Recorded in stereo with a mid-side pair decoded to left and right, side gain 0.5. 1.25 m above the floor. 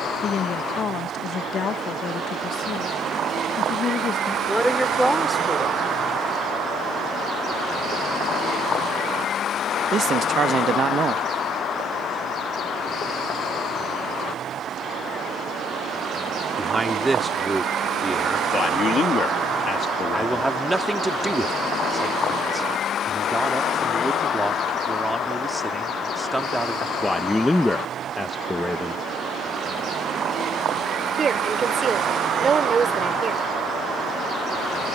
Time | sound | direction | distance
0.2 | a woman speaking | 50° left | ?
4.5 | a woman speaking | straight ahead | ?
9.9 | a man speaking | 50° right | ?
16.6 | a man speaking | 15° right | ?
18.5 | a man speaking | 45° left | ?
20.1 | a man speaking | 10° right | ?
27.0 | a man speaking | 10° left | ?
31.2 | a woman speaking | 40° right | ?